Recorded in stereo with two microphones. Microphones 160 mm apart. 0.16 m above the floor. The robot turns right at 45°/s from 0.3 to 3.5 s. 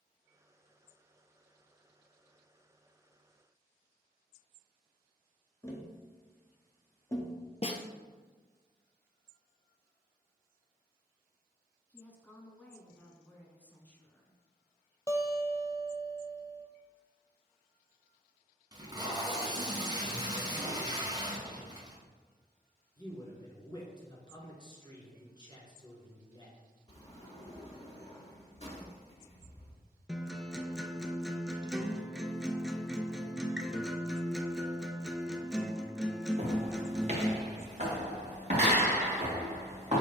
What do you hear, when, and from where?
5.6 s tapping: 20° left (ahead or behind), 1.4 m
7.6 s a snare drum: 40° left (ahead or behind), 0.8 m
11.9 s a woman speaking: 10° left (ahead or behind), 1.3 m
15.1 s a guitar: 20° left (ahead or behind), 0.8 m
18.7 s tape being pulled: 25° right (ahead or behind), 1.5 m
23.0 s a man speaking: 30° left (ahead or behind), 2 m
26.9 s a sliding door: 40° left (ahead or behind), 2.5 m
30.1 s a guitar: 5° right (ahead or behind), 0.7 m
36.4 s footsteps: 40° right (ahead or behind), 2 m; by 40.0 s 45° right (ahead or behind), 5 m